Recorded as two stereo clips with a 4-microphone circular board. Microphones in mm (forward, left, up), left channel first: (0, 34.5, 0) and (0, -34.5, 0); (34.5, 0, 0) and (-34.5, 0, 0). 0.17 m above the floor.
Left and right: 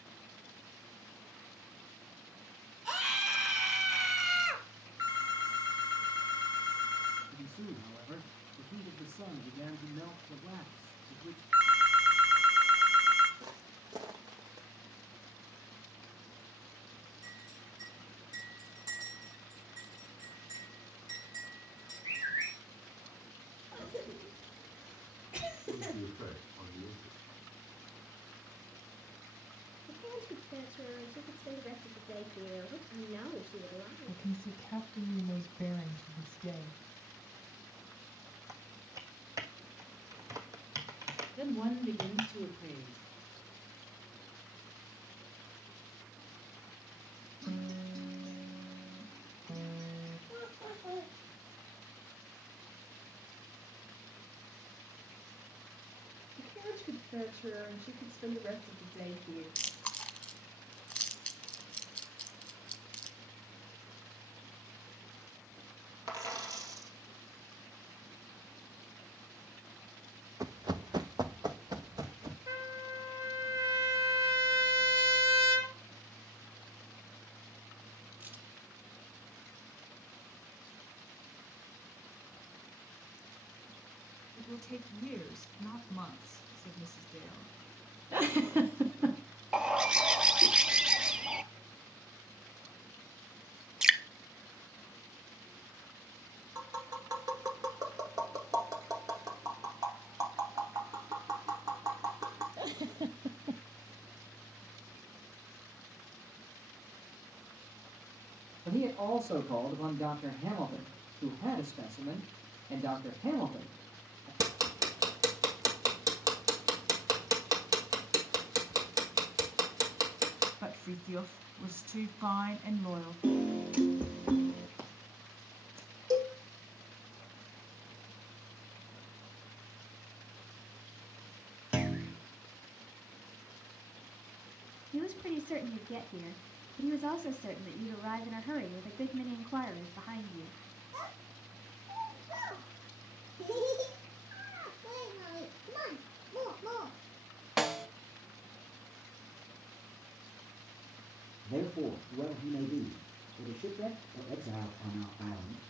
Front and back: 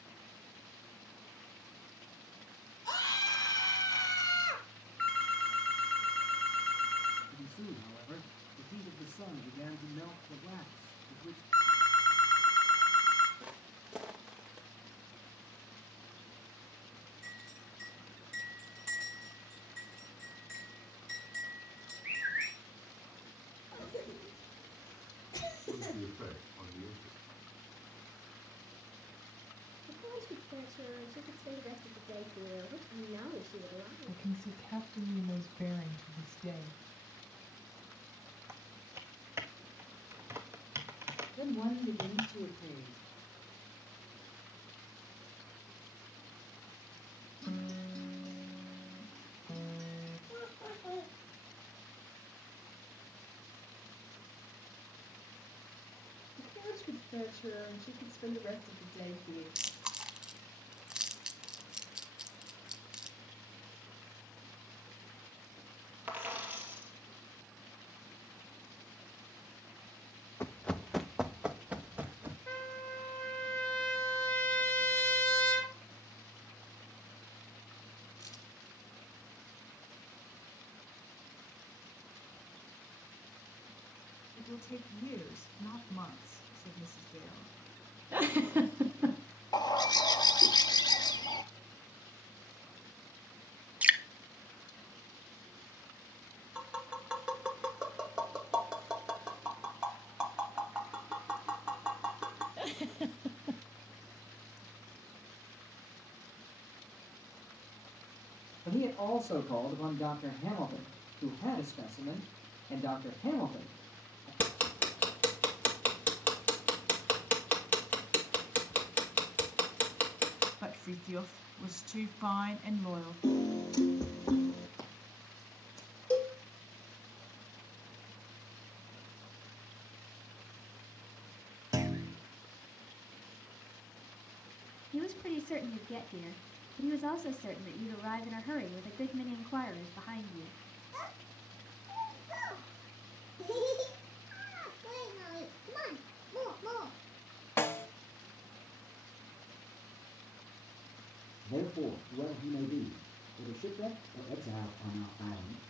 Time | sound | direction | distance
2.9 | a scream | 10° right | 4 m
5.0 | a phone ringing | 65° right | 2.5 m
7.3 | a man speaking | 50° right | 2.5 m
11.5 | a phone ringing | 20° right | 1.5 m
13.4 | footsteps | 110° right | 1.4 m
17.2 | a clink | 80° right | 8 m
22.0 | a bird | 105° right | 6 m
23.7 | a cough | 20° right | 4 m
25.7 | a man speaking | 95° right | 8.5 m
29.9 | a woman speaking | 145° right | 1.8 m
34.1 | a woman speaking | 55° left | 1.3 m
38.5 | typing on a keyboard | 125° right | 1.3 m
41.4 | a woman speaking | 15° right | 3.5 m
47.4 | a guitar | 75° right | 4 m
50.3 | laughter | 60° right | 5.5 m
56.4 | a woman speaking | 30° right | 4 m
59.5 | chewing | 125° left | 1.4 m
66.1 | a dropped coin | 115° right | 2.5 m
70.4 | running footsteps | 55° right | 0.9 m
72.5 | a trumpet | 60° right | 3.5 m
78.2 | a crack | 25° right | 4 m
84.4 | a woman speaking | 10° left | 1.5 m
88.1 | a giggle | 130° right | 1.9 m
89.5 | a bird | 10° right | 0.7 m
93.8 | dripping | 155° right | 0.7 m
96.5 | tapping | 105° right | 1.8 m
102.6 | a giggle | 90° right | 0.7 m
108.7 | a man speaking | 45° right | 4.5 m
114.4 | ticking | 65° right | 1.8 m
120.6 | a woman speaking | 105° right | 1.1 m
123.2 | a piano | 25° right | 1.5 m
124.8 | scissors | 40° right | 3 m
126.1 | a cowbell | 70° right | 4.5 m
131.7 | a clunk | 155° right | 1.2 m
134.9 | a woman speaking | 55° right | 1.4 m
140.9 | a child speaking | 100° right | 1.8 m
147.6 | a snare drum | 10° right | 0.5 m
151.4 | a man speaking | 25° right | 2.5 m